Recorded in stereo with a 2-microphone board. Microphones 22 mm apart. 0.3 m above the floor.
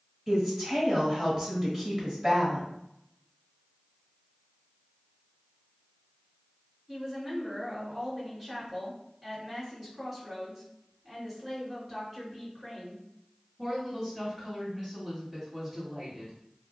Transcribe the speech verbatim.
His tail helps him to keep his balance. He was a member of Albany Chapel at Massey's Crossroads and a slave of Doctor B. Crane. Poor little snuff-colored Miss Elizabeth was delighted.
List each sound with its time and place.
0.3 s a woman speaking: 30° right (ahead or behind), 1.2 m
6.9 s a woman speaking: 10° right (ahead or behind), 1.9 m
13.6 s a woman speaking: 15° right (ahead or behind), 1.6 m